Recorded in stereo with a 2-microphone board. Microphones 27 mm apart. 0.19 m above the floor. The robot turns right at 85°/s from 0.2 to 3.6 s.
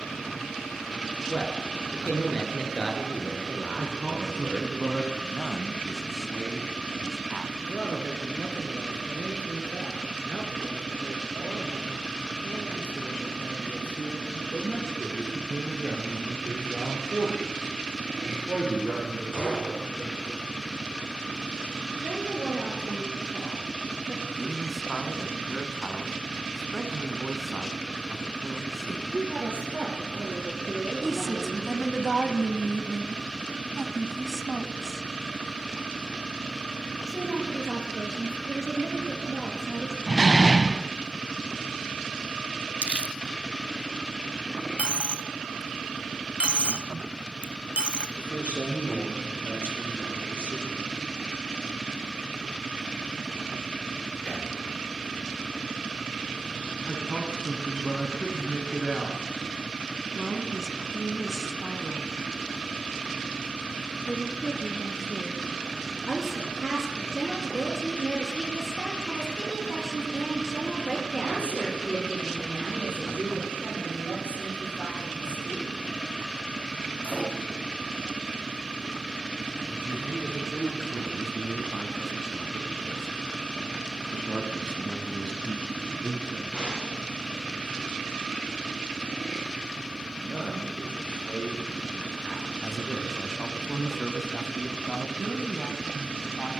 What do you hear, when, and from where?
1.3 s a man speaking: 40° left, 3.5 m; by 4.8 s 125° right, 3.5 m
3.8 s a man speaking: 25° right (ahead or behind), 2 m
5.2 s a man speaking: 10° left (ahead or behind), 1.4 m
7.6 s a man speaking: 65° left (ahead or behind), 2.5 m
14.5 s a man speaking: 20° left (ahead or behind), 4.5 m
19.3 s a gunshot: 25° left (ahead or behind), 9.5 m
22.0 s a woman speaking: 35° left (ahead or behind), 4.5 m
24.3 s a man speaking: 5° left (ahead or behind), 1.9 m
29.0 s a woman speaking: 45° right (ahead or behind), 5 m
31.0 s a woman speaking: 15° left (ahead or behind), 1.2 m
37.1 s a woman speaking: 25° right (ahead or behind), 4.5 m
40.1 s a door slam: 15° right (ahead or behind), 0.7 m
42.8 s crumpling: 45° right (ahead or behind), 0.9 m
44.8 s a dropped coin: 40° right (ahead or behind), 0.7 m
48.2 s a man speaking: 75° right (ahead or behind), 5.5 m
54.2 s a thud: 25° left (ahead or behind), 8.5 m
56.9 s a man speaking: 30° left (ahead or behind), 1.8 m
60.1 s a woman speaking: 20° left (ahead or behind), 2 m
64.0 s a woman speaking: 15° left (ahead or behind), 3 m
66.1 s a woman speaking: 15° left (ahead or behind), 3.5 m
71.2 s a woman speaking: 60° left (ahead or behind), 8 m
77.0 s a door slam: 55° left (ahead or behind), 7 m
79.7 s a man speaking: 20° left (ahead or behind), 2.5 m
84.1 s a man speaking: 25° right (ahead or behind), 1.8 m
86.5 s an explosion: 35° left (ahead or behind), 9.5 m
90.1 s a man speaking: 55° right (ahead or behind), 3.5 m
92.6 s a man speaking: 5° right (ahead or behind), 1.4 m
95.2 s a woman speaking: 25° left (ahead or behind), 1.6 m